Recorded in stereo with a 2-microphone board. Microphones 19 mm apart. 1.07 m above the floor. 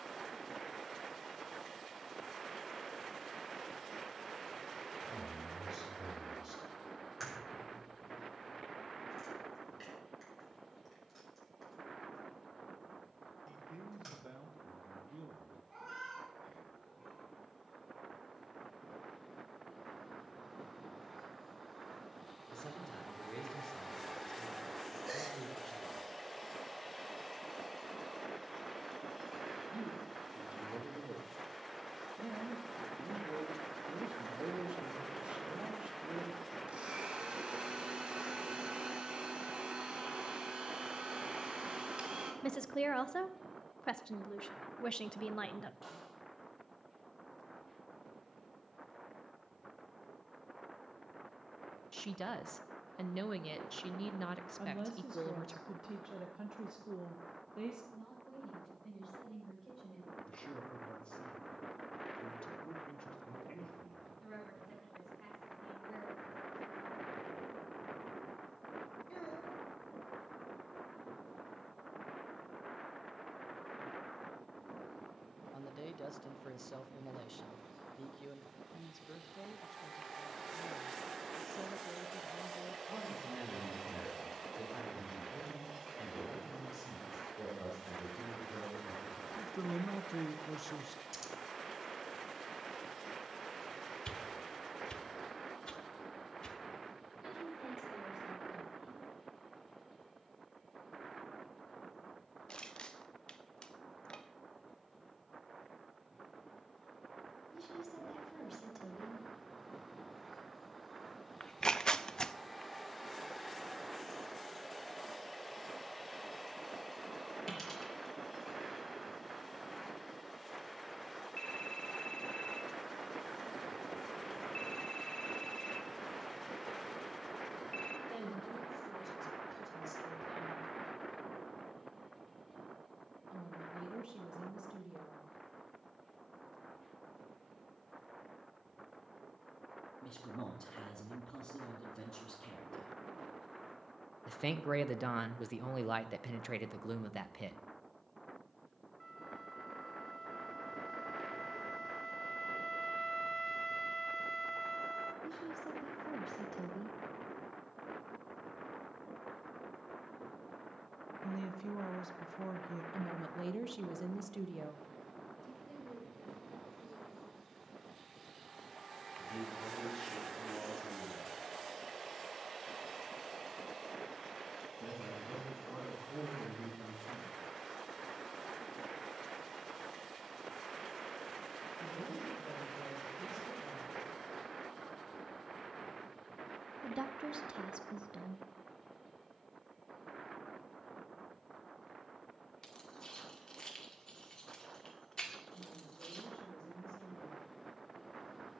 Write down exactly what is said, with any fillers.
The second time he raised himself and You, you wrote the words. And you wrote those letters with such great Missus Clear also? Questioned Lucia, wishing to be enlightened up. She does, and knowing it, she need not expect Unless equal return. Could teach at a country school. They not waiting to finish setting her kitchen in. Sure heard about the scene. There are two good preachers to know anything. The Reverend Vicar was passed his name where. On the day destined for his self-immolation, V Q and Queen's birthday, the twenty-fourth of May, is celebrated on board. What is the matter with you, Mary? So happy to hear me and lighten your sins. What must I do to deserve your company? If the Lenape are so scared. Did you fancy yourself company? You should have said that first, said Toby. Then don't forget to put in the stove down. A moment later, she was in the studio. Miss Grammont has an impulsive and adventurous character. The faint gray of the dawn was the only light that penetrated the gloom of that pit. You should have said that first, said Toby. Only a few hours before he... A moment later, she was in the studio. Defended effectively. Big ownership laws alone. Bet my husband's quite a cold underneath my feet. He's only twenty-four. He's survived. The doctor's task was done. A moment later, she was in the studio.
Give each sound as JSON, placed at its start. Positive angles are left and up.
{"t": 5.0, "sound": "a man speaking", "side_deg": -20, "distance_m": 6.0}
{"t": 7.2, "sound": "a crack", "side_deg": 0, "distance_m": 6.0}
{"t": 13.5, "sound": "a man speaking", "side_deg": -70, "distance_m": 1.0}
{"t": 15.7, "sound": "a cat meowing", "side_deg": -5, "distance_m": 5.5}
{"t": 22.5, "sound": "a man speaking", "side_deg": 30, "distance_m": 2.5}
{"t": 25.0, "sound": "a gasp", "side_deg": -5, "distance_m": 2.0}
{"t": 29.7, "sound": "a man speaking", "side_deg": -70, "distance_m": 2.0}
{"t": 36.7, "sound": "a blender", "side_deg": -75, "distance_m": 2.5}
{"t": 42.4, "sound": "a woman speaking", "side_deg": 50, "distance_m": 0.6}
{"t": 45.8, "sound": "a snare drum", "side_deg": -10, "distance_m": 9.0}
{"t": 51.9, "sound": "a woman speaking", "side_deg": 15, "distance_m": 0.7}
{"t": 54.6, "sound": "a woman speaking", "side_deg": -40, "distance_m": 1.0}
{"t": 57.9, "sound": "a woman speaking", "side_deg": 15, "distance_m": 5.0}
{"t": 60.2, "sound": "a man speaking", "side_deg": 70, "distance_m": 1.9}
{"t": 64.2, "sound": "a woman speaking", "side_deg": -10, "distance_m": 7.5}
{"t": 69.1, "sound": "a child speaking", "side_deg": 70, "distance_m": 2.0}
{"t": 75.5, "sound": "a man speaking", "side_deg": 15, "distance_m": 0.7}
{"t": 78.6, "sound": "a woman speaking", "side_deg": 10, "distance_m": 1.1}
{"t": 82.9, "sound": "a man speaking", "side_deg": -15, "distance_m": 4.0}
{"t": 89.4, "sound": "a man speaking", "side_deg": -5, "distance_m": 0.6}
{"t": 91.1, "sound": "scissors", "side_deg": -15, "distance_m": 1.6}
{"t": 94.0, "sound": "a whoosh", "side_deg": 50, "distance_m": 1.4}
{"t": 97.2, "sound": "a woman speaking", "side_deg": -35, "distance_m": 5.0}
{"t": 102.5, "sound": "crushing", "side_deg": 55, "distance_m": 0.9}
{"t": 107.5, "sound": "a woman speaking", "side_deg": -10, "distance_m": 4.0}
{"t": 111.4, "sound": "tearing paper", "side_deg": 45, "distance_m": 0.5}
{"t": 117.5, "sound": "a dropped coin", "side_deg": 15, "distance_m": 4.5}
{"t": 121.4, "sound": "a phone ringing", "side_deg": 55, "distance_m": 1.4}
{"t": 128.1, "sound": "a woman speaking", "side_deg": -5, "distance_m": 3.5}
{"t": 133.3, "sound": "a woman speaking", "side_deg": -55, "distance_m": 1.8}
{"t": 140.0, "sound": "a man speaking", "side_deg": 40, "distance_m": 1.4}
{"t": 144.3, "sound": "a man speaking", "side_deg": 10, "distance_m": 0.6}
{"t": 149.0, "sound": "a flute", "side_deg": 15, "distance_m": 0.9}
{"t": 155.2, "sound": "a woman speaking", "side_deg": 5, "distance_m": 0.9}
{"t": 161.2, "sound": "a woman speaking", "side_deg": -20, "distance_m": 0.7}
{"t": 162.9, "sound": "a woman speaking", "side_deg": -5, "distance_m": 0.8}
{"t": 165.4, "sound": "a woman speaking", "side_deg": 5, "distance_m": 4.5}
{"t": 169.2, "sound": "a man speaking", "side_deg": 10, "distance_m": 6.5}
{"t": 174.8, "sound": "a man speaking", "side_deg": 0, "distance_m": 7.0}
{"t": 181.8, "sound": "a woman speaking", "side_deg": 0, "distance_m": 7.0}
{"t": 186.8, "sound": "a woman speaking", "side_deg": -65, "distance_m": 0.7}
{"t": 192.6, "sound": "keys jangling", "side_deg": 45, "distance_m": 2.0}
{"t": 195.5, "sound": "a woman speaking", "side_deg": 35, "distance_m": 2.5}